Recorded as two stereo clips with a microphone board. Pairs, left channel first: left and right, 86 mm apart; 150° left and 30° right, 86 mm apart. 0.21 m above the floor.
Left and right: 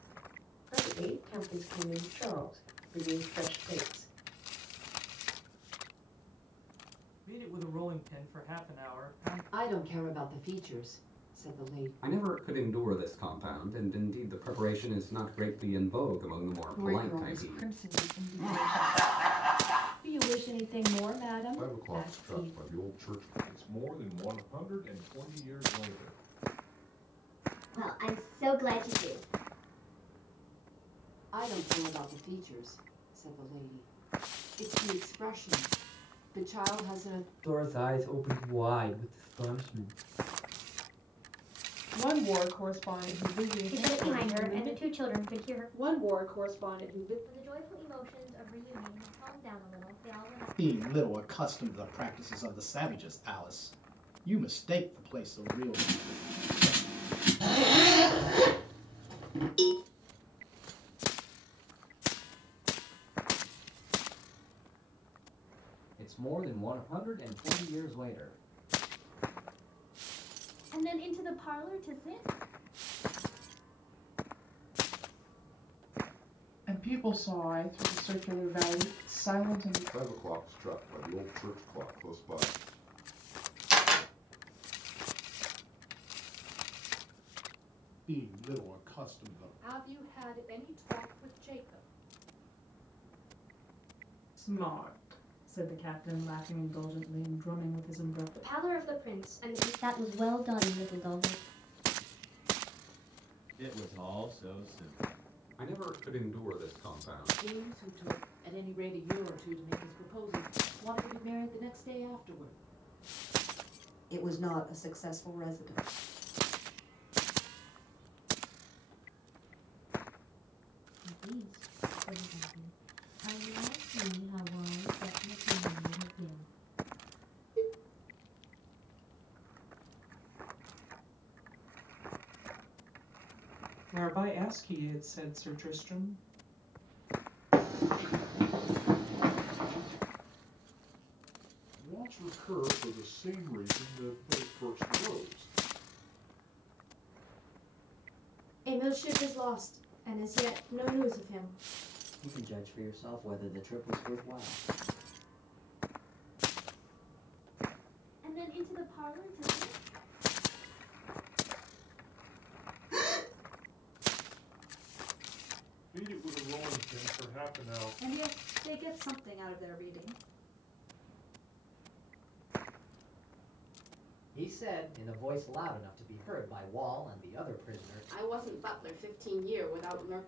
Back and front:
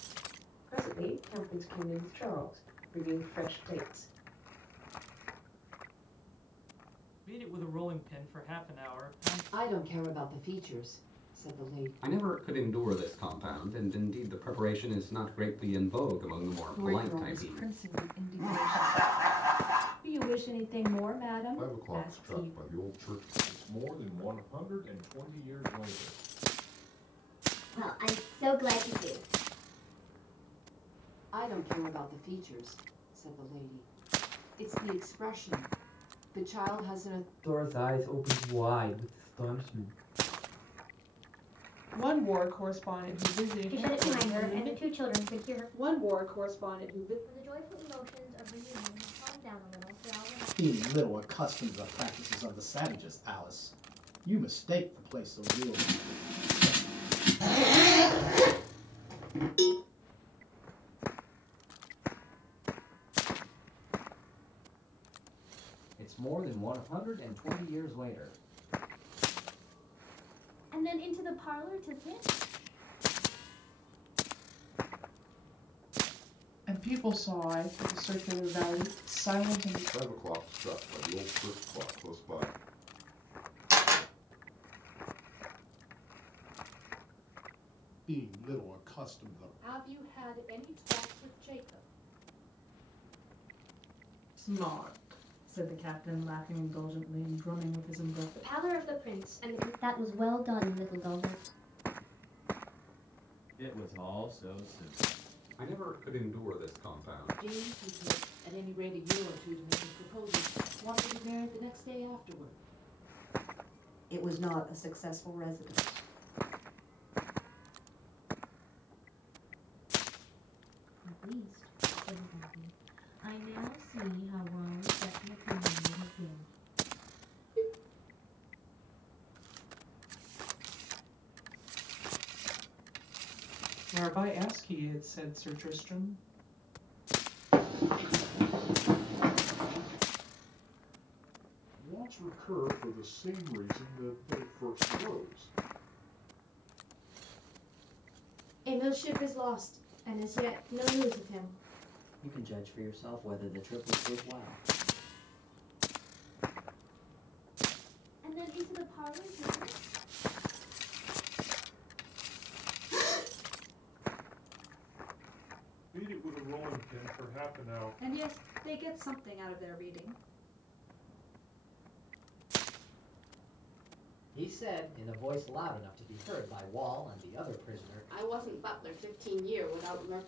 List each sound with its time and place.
0.7 s a woman speaking: 160° left, 1.5 m
7.3 s a man speaking: 115° right, 1.2 m
9.5 s a woman speaking: 20° right, 3 m
12.0 s a man speaking: 95° right, 1.5 m
16.8 s a woman speaking: 25° left, 1.1 m
18.4 s laughter: 10° right, 1.2 m
20.0 s a woman speaking: 120° left, 1.3 m
21.6 s a man speaking: 160° right, 1.2 m
23.4 s a man speaking: 20° right, 3 m
27.8 s a woman speaking: 35° right, 3.5 m
31.3 s a woman speaking: 60° right, 1.5 m
37.4 s a man speaking: straight behind, 1.4 m
42.0 s a woman speaking: 70° left, 1.1 m
43.7 s a woman speaking: 165° right, 1.4 m
45.7 s a woman speaking: 60° right, 2.5 m
47.2 s a woman speaking: 15° right, 3 m
50.6 s a man speaking: 10° right, 1.6 m
55.7 s a bird: 60° right, 1.5 m
57.4 s a zipper: 80° right, 2.5 m
59.6 s a cowbell: 90° left, 0.8 m
66.0 s a man speaking: 110° left, 1.2 m
70.7 s a woman speaking: 25° left, 1.2 m
76.7 s a woman speaking: 55° left, 1.3 m
79.9 s a man speaking: 50° right, 1.6 m
83.7 s a camera shutter: 15° right, 1.0 m
88.1 s a man speaking: 130° right, 1.1 m
89.6 s a woman speaking: 30° right, 3 m
94.4 s a woman speaking: 45° left, 2 m
98.3 s a woman speaking: 45° right, 3 m
99.8 s a woman speaking: 40° right, 1.1 m
103.6 s a man speaking: 155° right, 1.4 m
105.6 s a man speaking: 15° left, 2.5 m
107.4 s a woman speaking: 30° right, 3 m
114.1 s a woman speaking: 100° left, 1.3 m
121.0 s a woman speaking: 85° right, 2 m
127.6 s a cowbell: 35° right, 2.5 m
133.9 s a woman speaking: 75° right, 1.6 m
137.5 s running footsteps: 30° right, 0.7 m; by 140.0 s 60° right, 1.8 m
141.8 s a man speaking: 30° right, 1.6 m
148.7 s a woman speaking: 40° right, 2.5 m
152.2 s a man speaking: 65° right, 2 m
158.2 s a woman speaking: 55° right, 1.4 m
162.9 s a gasp: 170° right, 1.0 m
165.9 s a man speaking: 10° left, 2 m
168.0 s a woman speaking: 50° right, 1.8 m
174.3 s a man speaking: 25° right, 3 m
178.1 s a woman speaking: 30° right, 3 m